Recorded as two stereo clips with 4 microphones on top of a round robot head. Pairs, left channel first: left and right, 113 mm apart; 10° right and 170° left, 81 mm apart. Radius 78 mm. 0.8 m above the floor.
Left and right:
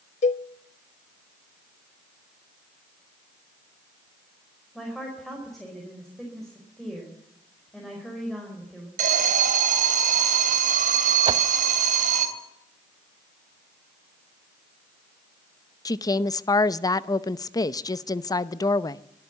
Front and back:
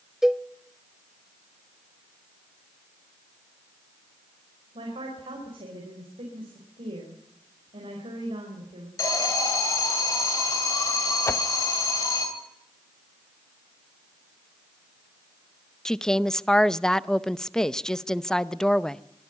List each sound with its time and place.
0.2 s a cowbell: 85° left, 0.7 m
4.8 s a woman speaking: straight behind, 4.5 m
9.0 s an alarm: 70° right, 3 m
11.3 s a whoosh: 55° right, 0.8 m
15.8 s a woman speaking: 70° left, 0.7 m